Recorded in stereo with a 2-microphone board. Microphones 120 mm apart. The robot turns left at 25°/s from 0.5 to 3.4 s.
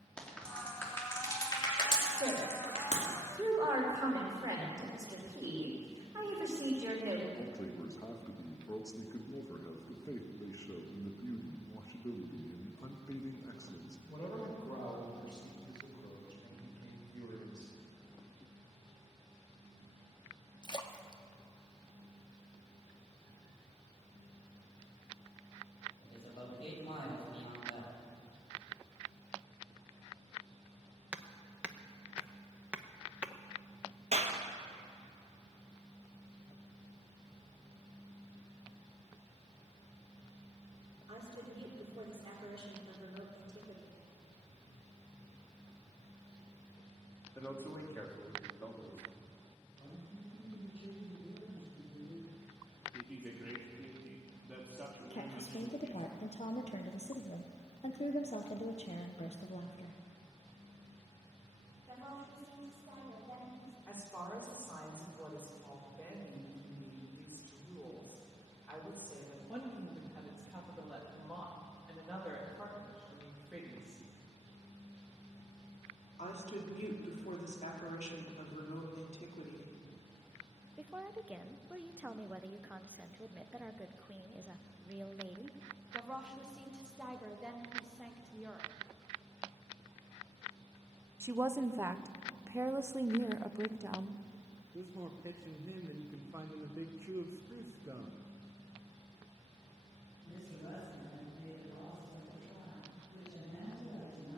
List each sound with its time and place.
0.2 s a crack: 10° left (ahead or behind), 3 m; by 3.0 s 70° left (ahead or behind), 3 m
2.0 s a woman speaking: 120° right, 4.5 m; by 7.2 s 150° right, 4.5 m
7.3 s a man speaking: 30° left (ahead or behind), 1.5 m
14.1 s a man speaking: 40° left (ahead or behind), 4.5 m
20.6 s a splash: 35° left (ahead or behind), 0.9 m
26.0 s a man speaking: 55° left (ahead or behind), 5.5 m
31.1 s hammering: 10° right (ahead or behind), 0.7 m
34.1 s a clap: 60° right (ahead or behind), 1.4 m
41.1 s a woman speaking: 40° right (ahead or behind), 4 m
47.4 s a man speaking: 20° left (ahead or behind), 2.5 m
49.8 s a man speaking: 55° left (ahead or behind), 5 m
52.9 s a woman speaking: 10° right (ahead or behind), 2.0 m
55.1 s a woman speaking: 65° left (ahead or behind), 0.8 m
61.9 s a woman speaking: 30° right (ahead or behind), 3.5 m
63.9 s a woman speaking: 15° left (ahead or behind), 4.5 m
69.5 s a woman speaking: 5° left (ahead or behind), 2 m
76.2 s a woman speaking: 75° left (ahead or behind), 2.5 m
80.8 s a woman speaking: 10° right (ahead or behind), 0.7 m
85.9 s a woman speaking: 5° right (ahead or behind), 1.3 m
91.2 s a woman speaking: 20° right (ahead or behind), 0.6 m
94.7 s a man speaking: 20° right (ahead or behind), 0.8 m
100.2 s a woman speaking: 55° left (ahead or behind), 7 m